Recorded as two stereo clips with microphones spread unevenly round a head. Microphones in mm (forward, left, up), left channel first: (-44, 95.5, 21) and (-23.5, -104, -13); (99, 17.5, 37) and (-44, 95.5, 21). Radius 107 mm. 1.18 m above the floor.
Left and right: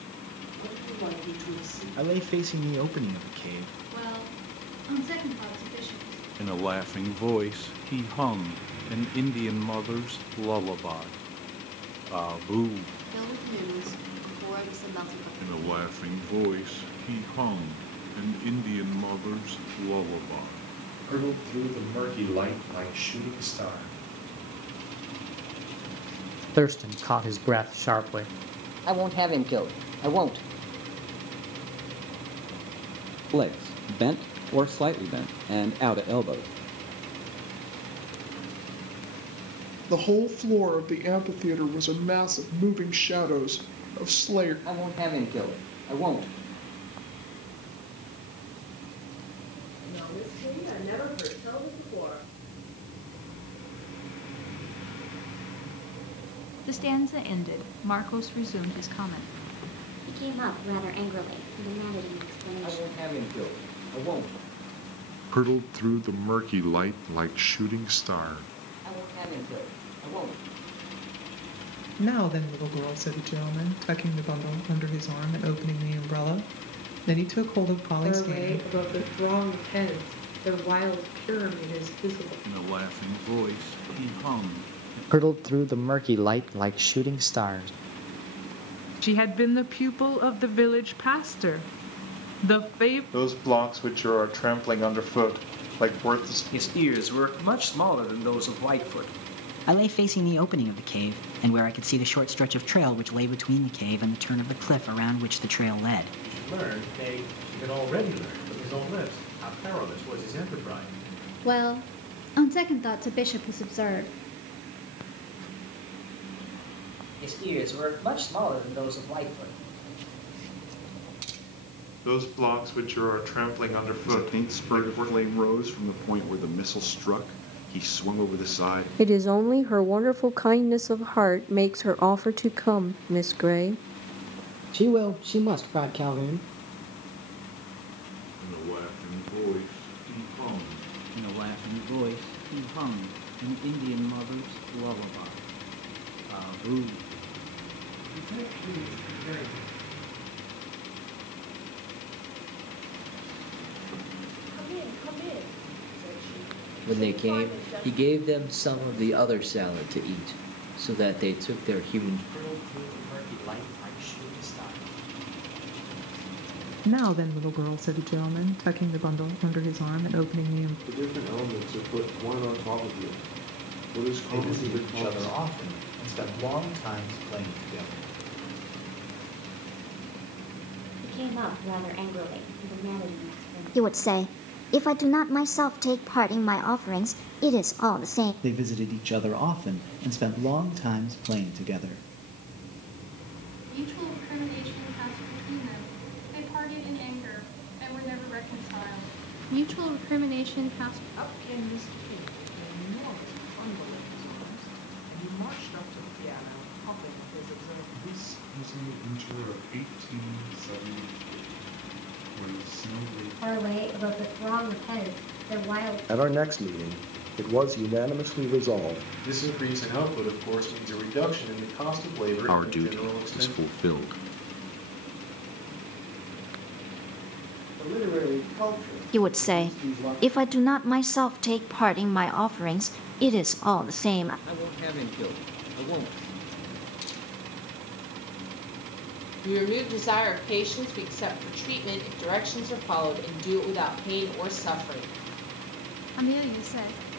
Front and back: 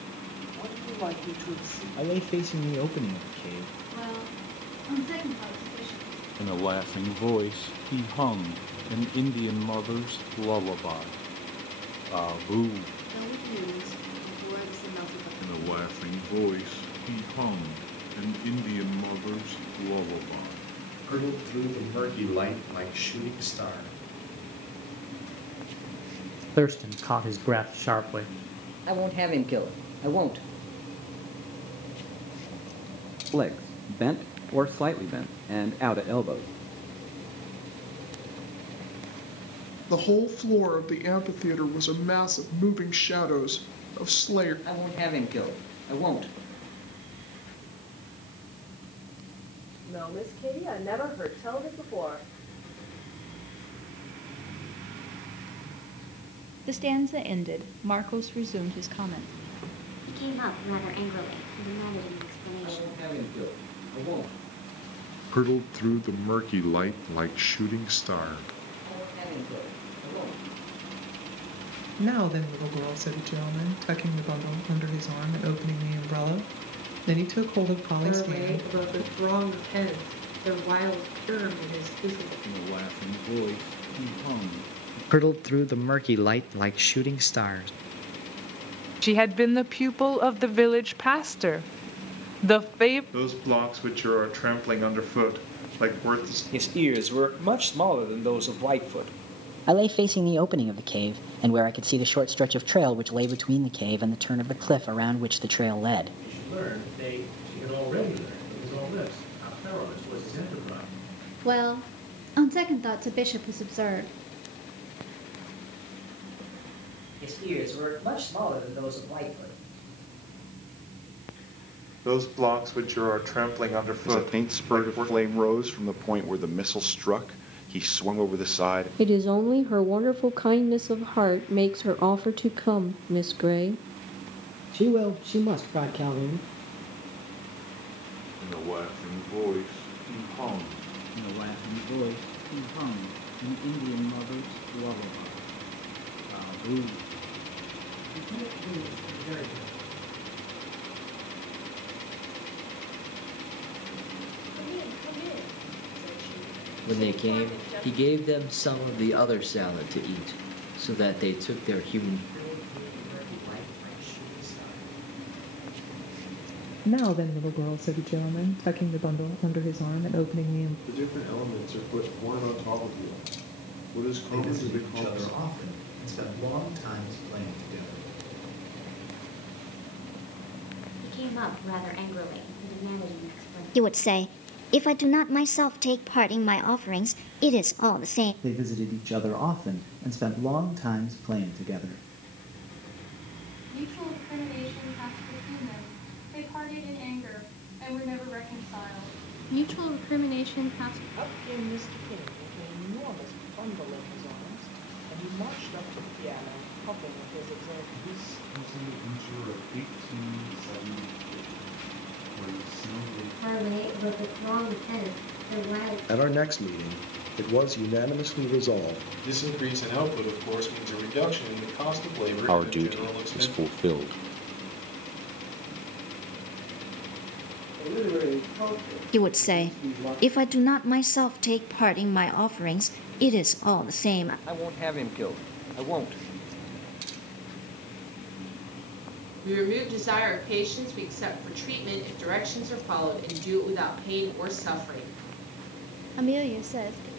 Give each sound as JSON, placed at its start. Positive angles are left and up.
{"t": 0.6, "sound": "a woman speaking", "azimuth_deg": 50, "distance_m": 7.0}
{"t": 2.0, "sound": "a man speaking", "azimuth_deg": -85, "distance_m": 1.1}
{"t": 3.9, "sound": "a woman speaking", "azimuth_deg": -125, "distance_m": 9.5}
{"t": 6.4, "sound": "a man speaking", "azimuth_deg": -15, "distance_m": 0.6}
{"t": 13.1, "sound": "a woman speaking", "azimuth_deg": -65, "distance_m": 2.5}
{"t": 15.4, "sound": "a man speaking", "azimuth_deg": -50, "distance_m": 1.3}
{"t": 21.1, "sound": "a man speaking", "azimuth_deg": -25, "distance_m": 5.5}
{"t": 26.6, "sound": "a man speaking", "azimuth_deg": -145, "distance_m": 0.8}
{"t": 28.9, "sound": "a man speaking", "azimuth_deg": -155, "distance_m": 1.3}
{"t": 33.3, "sound": "a man speaking", "azimuth_deg": -135, "distance_m": 0.7}
{"t": 39.9, "sound": "a woman speaking", "azimuth_deg": -30, "distance_m": 1.4}
{"t": 44.6, "sound": "a man speaking", "azimuth_deg": -10, "distance_m": 3.0}
{"t": 49.9, "sound": "a woman speaking", "azimuth_deg": 45, "distance_m": 5.5}
{"t": 56.7, "sound": "a woman speaking", "azimuth_deg": 105, "distance_m": 1.0}
{"t": 60.1, "sound": "a woman speaking", "azimuth_deg": -35, "distance_m": 3.0}
{"t": 62.6, "sound": "a man speaking", "azimuth_deg": -170, "distance_m": 9.0}
{"t": 65.3, "sound": "a man speaking", "azimuth_deg": -55, "distance_m": 0.7}
{"t": 68.8, "sound": "a man speaking", "azimuth_deg": -160, "distance_m": 8.5}
{"t": 72.0, "sound": "a woman speaking", "azimuth_deg": 140, "distance_m": 1.8}
{"t": 78.0, "sound": "a woman speaking", "azimuth_deg": 140, "distance_m": 4.0}
{"t": 82.5, "sound": "a man speaking", "azimuth_deg": -80, "distance_m": 1.0}
{"t": 85.1, "sound": "a man speaking", "azimuth_deg": -15, "distance_m": 0.6}
{"t": 89.0, "sound": "a woman speaking", "azimuth_deg": 65, "distance_m": 0.6}
{"t": 93.1, "sound": "a man speaking", "azimuth_deg": 165, "distance_m": 1.7}
{"t": 96.5, "sound": "a man speaking", "azimuth_deg": 105, "distance_m": 1.5}
{"t": 99.7, "sound": "a man speaking", "azimuth_deg": 90, "distance_m": 0.7}
{"t": 106.2, "sound": "a man speaking", "azimuth_deg": -170, "distance_m": 9.0}
{"t": 111.5, "sound": "a woman speaking", "azimuth_deg": 145, "distance_m": 1.1}
{"t": 117.2, "sound": "a man speaking", "azimuth_deg": -150, "distance_m": 6.0}
{"t": 122.0, "sound": "a man speaking", "azimuth_deg": 80, "distance_m": 2.5}
{"t": 124.0, "sound": "a man speaking", "azimuth_deg": 70, "distance_m": 1.3}
{"t": 129.0, "sound": "a woman speaking", "azimuth_deg": -150, "distance_m": 0.6}
{"t": 134.7, "sound": "a man speaking", "azimuth_deg": -150, "distance_m": 0.9}
{"t": 138.4, "sound": "a man speaking", "azimuth_deg": 60, "distance_m": 3.0}
{"t": 141.2, "sound": "a man speaking", "azimuth_deg": -60, "distance_m": 1.1}
{"t": 148.1, "sound": "a man speaking", "azimuth_deg": -120, "distance_m": 9.5}
{"t": 154.5, "sound": "a woman speaking", "azimuth_deg": 0, "distance_m": 5.0}
{"t": 156.9, "sound": "a man speaking", "azimuth_deg": -40, "distance_m": 1.4}
{"t": 162.3, "sound": "a man speaking", "azimuth_deg": -175, "distance_m": 8.0}
{"t": 166.8, "sound": "a woman speaking", "azimuth_deg": -85, "distance_m": 0.7}
{"t": 170.9, "sound": "a man speaking", "azimuth_deg": -15, "distance_m": 3.0}
{"t": 174.3, "sound": "a man speaking", "azimuth_deg": 175, "distance_m": 6.5}
{"t": 181.0, "sound": "a woman speaking", "azimuth_deg": -25, "distance_m": 4.5}
{"t": 183.8, "sound": "a woman speaking", "azimuth_deg": 15, "distance_m": 0.6}
{"t": 188.4, "sound": "a man speaking", "azimuth_deg": -135, "distance_m": 1.4}
{"t": 193.7, "sound": "a woman speaking", "azimuth_deg": -115, "distance_m": 8.0}
{"t": 199.5, "sound": "a woman speaking", "azimuth_deg": -45, "distance_m": 1.6}
{"t": 201.2, "sound": "a woman speaking", "azimuth_deg": 110, "distance_m": 3.5}
{"t": 207.9, "sound": "a man speaking", "azimuth_deg": -135, "distance_m": 9.0}
{"t": 213.4, "sound": "a woman speaking", "azimuth_deg": -165, "distance_m": 9.5}
{"t": 216.1, "sound": "a man speaking", "azimuth_deg": -10, "distance_m": 1.3}
{"t": 219.2, "sound": "a man speaking", "azimuth_deg": 20, "distance_m": 6.5}
{"t": 222.5, "sound": "a man speaking", "azimuth_deg": 100, "distance_m": 0.8}
{"t": 227.8, "sound": "a man speaking", "azimuth_deg": -140, "distance_m": 7.5}
{"t": 229.1, "sound": "a woman speaking", "azimuth_deg": 5, "distance_m": 0.7}
{"t": 234.5, "sound": "a man speaking", "azimuth_deg": 55, "distance_m": 1.6}
{"t": 239.4, "sound": "a woman speaking", "azimuth_deg": 160, "distance_m": 4.0}
{"t": 246.2, "sound": "a woman speaking", "azimuth_deg": 110, "distance_m": 0.9}